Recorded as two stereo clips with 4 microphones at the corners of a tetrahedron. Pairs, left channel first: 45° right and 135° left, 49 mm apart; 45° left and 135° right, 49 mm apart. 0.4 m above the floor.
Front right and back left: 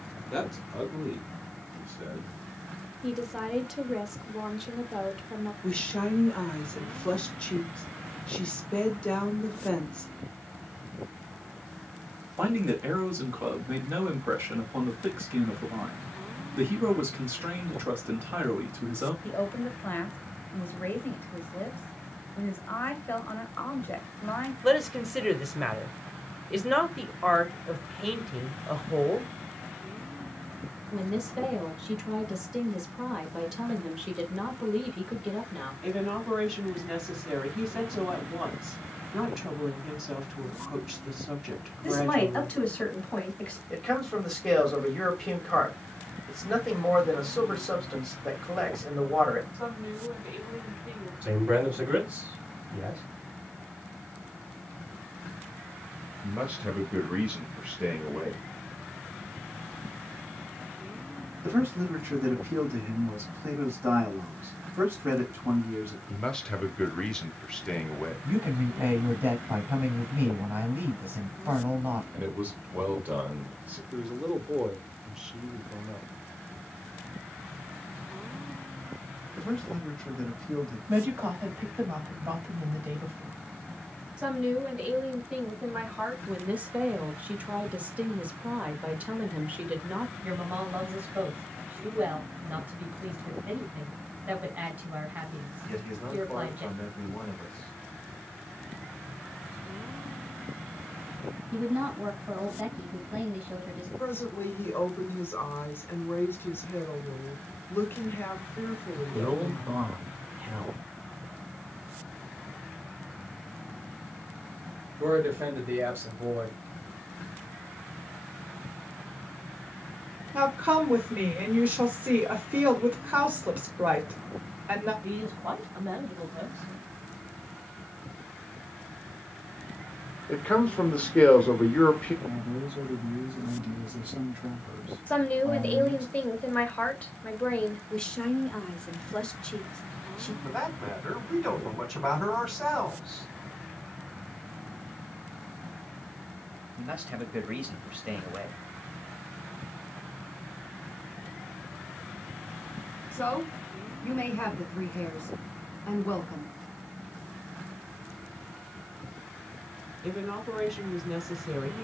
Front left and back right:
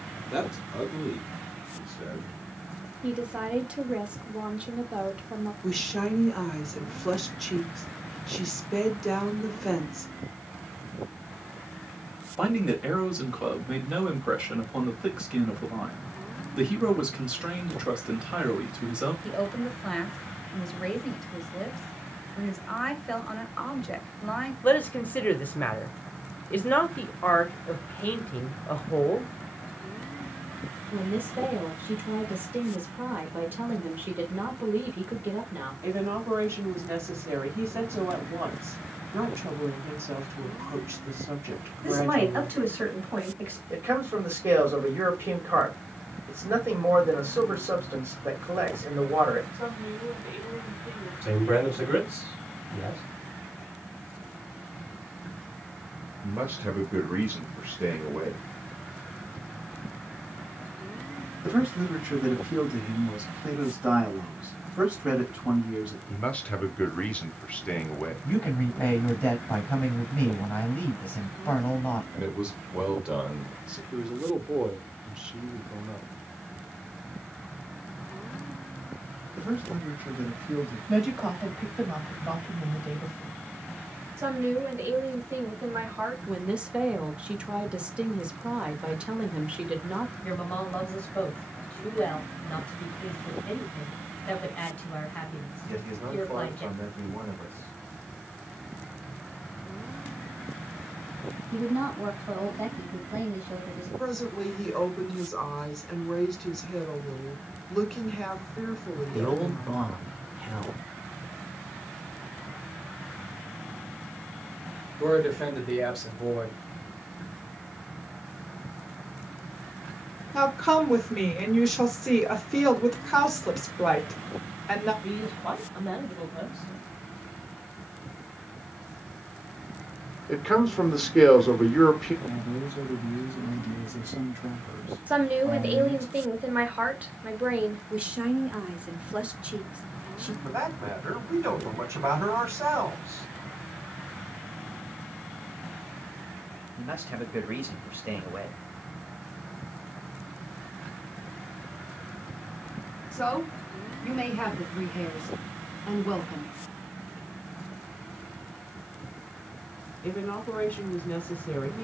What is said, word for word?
That's ugly, he said. He decided to risk launching a boat from the... With shiny eyes and flushed cheeks, she sped down the fence. Finding that arrows and club made no impression upon the thick skin of the lion, the hero was constrained to trust entirely to his own. He opened the flask and was raising it to his lips when his eye fell on an object lying... Let us consider this matter. Is not the art of painting a whole? When this failed, she tried to sting his pride by telling him she did not believe he could get up now. If an operation was necessary, he said so at once, not troubling himself to approach the subject gradually. This might, up to a certain point... It comes from the scales of a European carp. It's nothing more than a silver substance that collects in the water. Some new and alien figures. Same brand of cigarettes? Yes. You must have a good reason for staying away. The first literature that appealed to him was Plato's Dialogues, first read at twenty years of age. You must have a good reason for staying away. You can repay your debt by coming with me when I leave this infernal knot. And it was well done. He was a little boy, and she was grown up. The first literature that appealed to him... Medjugorje had picked them up and brought them in the day before. Some new and alien thing within my heart. When this failed, she tried to sting his pride by telling him she did not... Your mamma loves us both too well not to be pleased with anything that would add to our happiness. Yet he is not far from every one of us. He would not work for old Becky, who plainly showed her disappointment. Presently he opened his eyes and raised his head a little, looking half fearfully at the old bond held. Cora defended the absent boy. Now come with me, and you shall see a field with cowslips bright. And now he is quite a manageable person. It comes from the scales of a European... Now those are the views and ideas of some trappers. Some new and alien thing within my heart, my brain. With shiny eyes and flushed cheeks, she... For that matter, we don't know much about her ourselves. He must have a good reason for staying away. So, you may have the three hairs, and welcome. If an operation was necessary, he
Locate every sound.
0.3 s a man speaking: 75° right, 1.2 m; by 2.4 s 145° left, 2.5 m
3.0 s a woman speaking: 155° right, 0.8 m
5.6 s a woman speaking: 35° right, 1.2 m
12.4 s a man speaking: 155° left, 2.0 m
19.2 s a woman speaking: 35° right, 1.1 m
24.6 s a man speaking: 55° left, 0.9 m
30.9 s a woman speaking: 150° right, 1.7 m
35.8 s a woman speaking: 145° right, 2.5 m
41.8 s a woman speaking: 110° right, 2 m
43.7 s a man speaking: 130° right, 2 m
49.5 s a woman speaking: 175° right, 3 m
51.2 s a man speaking: 170° right, 2.5 m
56.2 s a man speaking: 165° right, 1.3 m
61.4 s a man speaking: 160° left, 2.5 m
66.1 s a man speaking: 20° left, 1.0 m
68.2 s a man speaking: 110° left, 2 m
72.1 s a man speaking: 160° left, 1.8 m
73.9 s a man speaking: straight behind, 0.9 m
79.4 s a man speaking: 120° right, 1.6 m
80.9 s a woman speaking: 145° left, 2.5 m
84.2 s a woman speaking: 155° right, 2 m
86.3 s a woman speaking: 170° left, 1.1 m
90.2 s a woman speaking: 100° left, 2.5 m
95.7 s a man speaking: 125° right, 2.5 m
101.5 s a woman speaking: 170° right, 3 m
104.0 s a woman speaking: 45° right, 1.8 m
109.1 s a man speaking: 165° left, 1.0 m
115.0 s a man speaking: 135° left, 1.7 m
120.3 s a woman speaking: 125° left, 1.4 m
125.0 s a man speaking: 150° left, 1.7 m
130.3 s a man speaking: 40° right, 1.0 m
132.2 s a man speaking: 165° right, 2 m
135.1 s a woman speaking: 90° right, 1.2 m
137.9 s a woman speaking: 100° right, 0.8 m
140.4 s a man speaking: 135° right, 3 m
146.8 s a man speaking: 170° right, 1.5 m
153.1 s a woman speaking: 15° right, 1.2 m
160.0 s a woman speaking: 60° left, 1.3 m